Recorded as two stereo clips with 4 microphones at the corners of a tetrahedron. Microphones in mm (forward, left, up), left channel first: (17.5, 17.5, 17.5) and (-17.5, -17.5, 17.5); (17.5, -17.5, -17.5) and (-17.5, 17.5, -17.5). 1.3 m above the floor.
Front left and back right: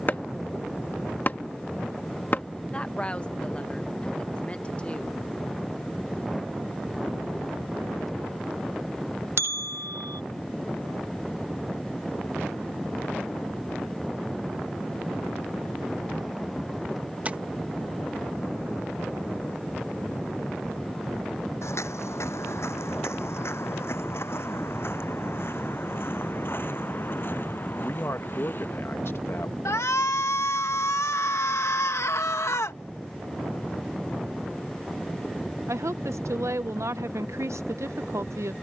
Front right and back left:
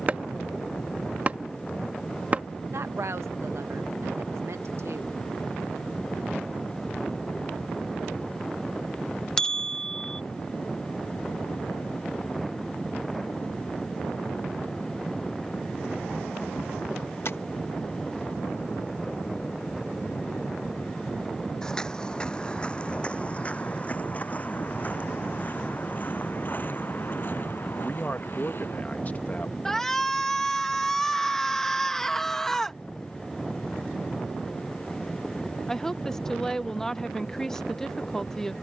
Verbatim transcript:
That roused the lover, as it was meant to do. We aren't organized that way. Ah! I hope this delay will not have increased the difficulty of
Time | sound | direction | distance
0.1 | chopping | 85° left | ?
2.7 | a woman speaking | 110° left | ?
9.4 | a bell | 120° right | ?
17.2 | tapping | 75° right | ?
21.6 | footsteps | 30° left | ?
27.8 | a man speaking | 10° left | ?
29.6 | a shout | 35° left | ?
35.7 | a woman speaking | 125° right | ?